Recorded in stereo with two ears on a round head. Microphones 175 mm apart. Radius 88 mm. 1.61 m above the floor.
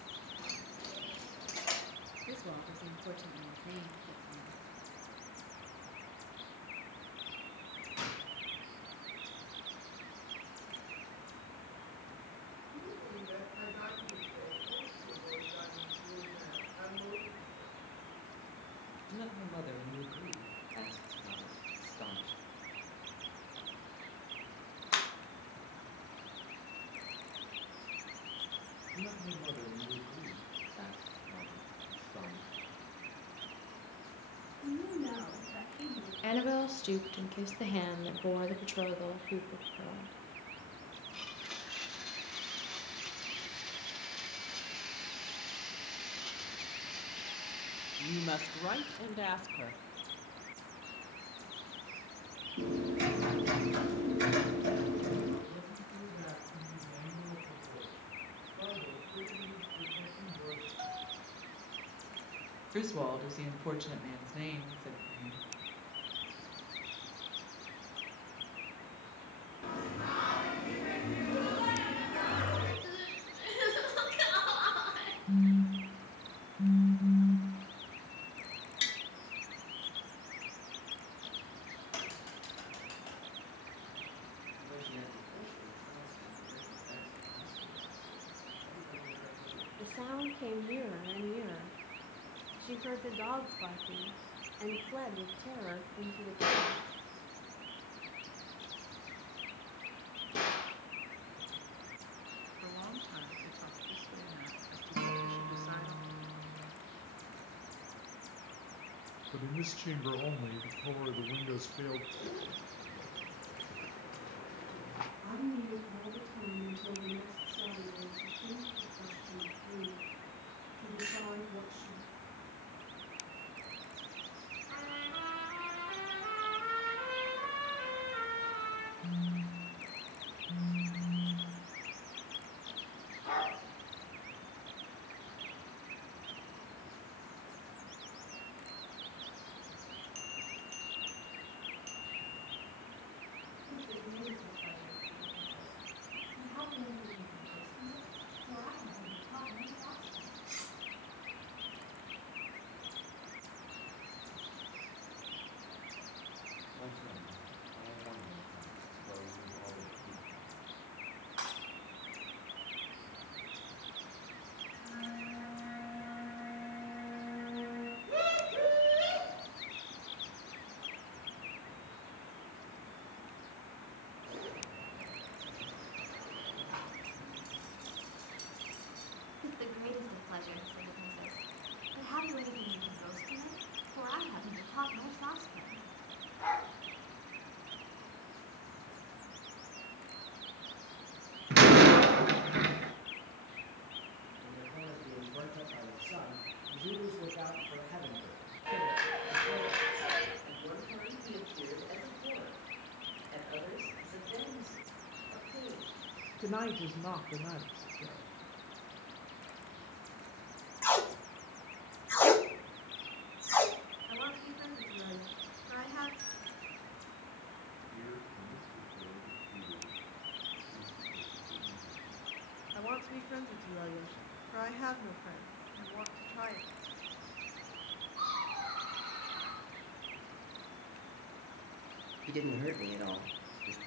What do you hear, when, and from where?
0.4 s keys jangling: 20° left (ahead or behind), 2 m
2.3 s a woman speaking: 50° right (ahead or behind), 0.8 m
8.0 s a gunshot: 85° left, 2 m
12.7 s a woman speaking: 75° right (ahead or behind), 6 m
19.1 s a man speaking: 30° left (ahead or behind), 1.4 m
24.9 s a clap: 55° left (ahead or behind), 1.2 m
28.9 s a man speaking: 10° left (ahead or behind), 1.5 m
34.6 s a woman speaking: 5° left (ahead or behind), 3.5 m
36.2 s a woman speaking: 35° left (ahead or behind), 0.7 m
41.1 s a blender: 5° right (ahead or behind), 0.9 m
48.0 s a woman speaking: 30° left (ahead or behind), 0.6 m
52.6 s typing on a keyboard: 65° right (ahead or behind), 5.5 m
55.5 s a man speaking: 75° right (ahead or behind), 5.5 m
60.8 s a bell: 25° right (ahead or behind), 0.6 m
62.7 s a woman speaking: 5° right (ahead or behind), 1.6 m
69.6 s singing: 45° left (ahead or behind), 1.5 m
72.8 s crying: 60° left (ahead or behind), 2 m
75.3 s a phone buzzing: centre (ahead or behind), 0.9 m
78.8 s tapping: 30° left (ahead or behind), 0.8 m
81.8 s a crack: 25° left (ahead or behind), 3 m
84.6 s a man speaking: 80° right, 3.5 m
89.8 s a woman speaking: 10° right (ahead or behind), 0.9 m
96.4 s a gunshot: 40° left (ahead or behind), 1.6 m
102.6 s a woman speaking: 70° right (ahead or behind), 0.7 m
105.0 s a guitar: 45° right (ahead or behind), 0.8 m
109.3 s a man speaking: 65° left (ahead or behind), 0.5 m
112.1 s a zipper: 45° left (ahead or behind), 0.8 m
115.2 s a woman speaking: 55° right (ahead or behind), 3.5 m
121.0 s a rattle: 5° right (ahead or behind), 2 m
124.7 s a trumpet: 70° right (ahead or behind), 3 m
129.0 s a phone buzzing: 50° left (ahead or behind), 0.6 m
133.2 s a dog barking: 40° left (ahead or behind), 2 m
140.2 s a bell: 30° right (ahead or behind), 1.4 m
143.7 s a woman speaking: 35° right (ahead or behind), 2.5 m
150.5 s cutlery clinking: 40° right (ahead or behind), 1.2 m
156.7 s a man speaking: 25° left (ahead or behind), 2 m
161.4 s breaking glass: 80° right, 5.5 m
164.7 s a flute: 10° left (ahead or behind), 1.1 m
168.1 s a scream: 65° right (ahead or behind), 2.5 m
174.3 s a zipper: 45° right (ahead or behind), 1.6 m
179.4 s a woman speaking: 90° right, 1.0 m
186.4 s a dog barking: 10° left (ahead or behind), 3 m
191.5 s a door slam: 55° right (ahead or behind), 0.7 m
194.4 s a man speaking: 35° right (ahead or behind), 1.6 m
198.7 s a clap: 10° right (ahead or behind), 4 m
200.4 s a woman speaking: 55° right (ahead or behind), 6 m
206.4 s a woman speaking: 5° left (ahead or behind), 0.6 m
210.8 s tape being pulled: 10° left (ahead or behind), 0.7 m
214.1 s a woman speaking: 75° right (ahead or behind), 1.3 m
216.2 s a bell: 80° right, 3.5 m
217.9 s a man speaking: 50° right (ahead or behind), 4.5 m
222.8 s a woman speaking: 55° left (ahead or behind), 0.8 m
228.2 s laughter: 60° right (ahead or behind), 6.5 m
232.3 s a man speaking: 50° right (ahead or behind), 0.9 m